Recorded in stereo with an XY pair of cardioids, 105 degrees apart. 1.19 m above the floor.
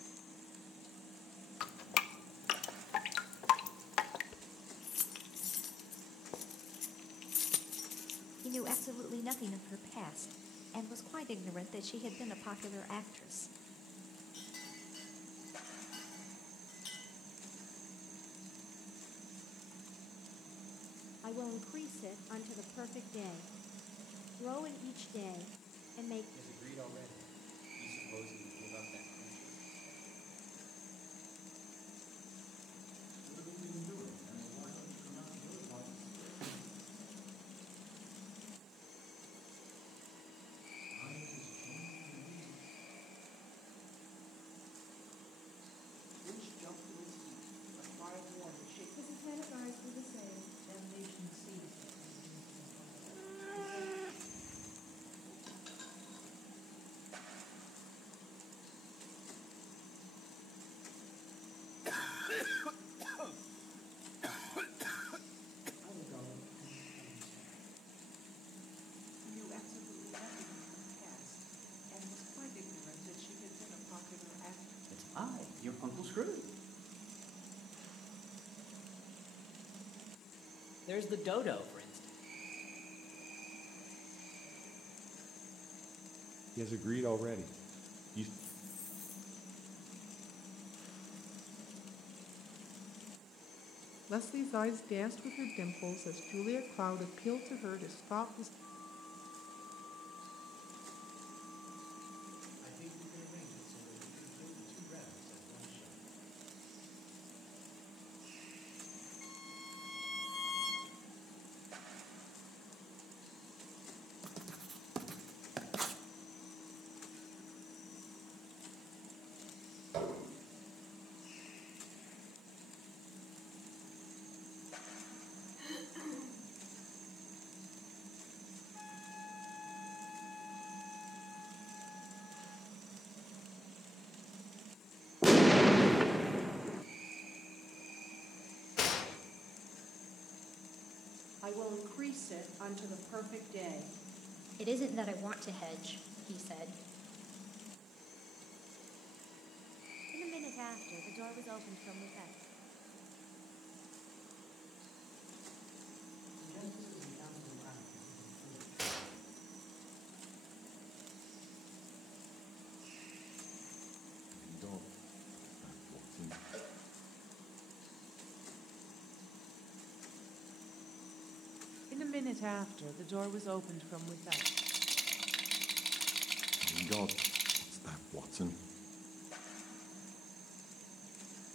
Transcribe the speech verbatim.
He knew absolutely nothing of her past, and was quite ignorant that she had been a popular actress. I will increase it unto the perfect day. Grow in each day, and make... As agreed already, do you suppose he would give up that country? What have we been doing? I mean, why don't you come out and really want to see it? I was changing the news. Lynch jumped to his feet. A cry of warning shook his attentive eyes were the same. Damnation seized him. I, your Uncle Scrooge. There's the dodo, for instance. He has agreed already. You... Leslie's eyes danced with her dimples as Julia Cloud appealed to her to stop this. I will increase it unto the perfect day. It isn't that I want to hedge, he said. In a minute after, the door was opened from within. In a minute after, the door was opened from without. Oh God, what's that, Watson?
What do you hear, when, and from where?
1.6 s dripping: 65° left, 0.7 m
4.3 s keys jangling: 50° left, 0.8 m
8.4 s a woman speaking: 25° left, 1.0 m
14.3 s a clink: 65° left, 6.5 m
21.2 s a woman speaking: 55° left, 0.5 m
26.3 s a man speaking: 60° right, 2.5 m
33.2 s a man speaking: 65° left, 8 m
36.4 s a snare drum: 65° right, 2 m
40.9 s a man speaking: 60° left, 7 m
46.2 s a woman speaking: 15° right, 2.5 m
49.0 s a woman speaking: 55° left, 1.9 m
50.7 s a woman speaking: 45° left, 5.5 m
52.9 s a cat meowing: 20° right, 1.2 m
55.5 s a dropped coin: 20° left, 6.5 m
61.9 s a cough: 5° left, 0.6 m
65.8 s a man speaking: 20° left, 3 m
69.2 s a woman speaking: 15° left, 3 m
74.9 s a man speaking: 55° right, 2 m
80.9 s a man speaking: 65° left, 1.3 m
86.6 s a man speaking: 15° right, 0.8 m
88.4 s keys jangling: 60° left, 5 m
94.1 s a woman speaking: 65° left, 1.0 m
98.6 s a flute: 55° left, 4 m
102.6 s a man speaking: 45° left, 4 m
109.2 s a violin: 35° left, 3 m
114.2 s writing: 35° right, 1.3 m
119.9 s dishes clattering: 70° right, 4.5 m
125.6 s throat clearing: 10° left, 3.5 m
128.7 s a flute: 40° left, 2 m
135.2 s an explosion: 5° right, 1.1 m
138.8 s a gunshot: 55° left, 1.5 m
141.4 s a woman speaking: 60° right, 2.5 m
144.6 s a woman speaking: 15° right, 1.8 m
150.1 s a woman speaking: 60° right, 0.8 m
156.4 s a man speaking: 25° left, 7.5 m
158.8 s a gunshot: 15° right, 1.8 m
164.3 s a man speaking: 50° left, 1.3 m
166.5 s a cowbell: 5° left, 3 m
171.9 s a woman speaking: 40° right, 0.9 m
174.3 s a rattle: 15° right, 1.5 m
176.6 s a man speaking: straight ahead, 1.0 m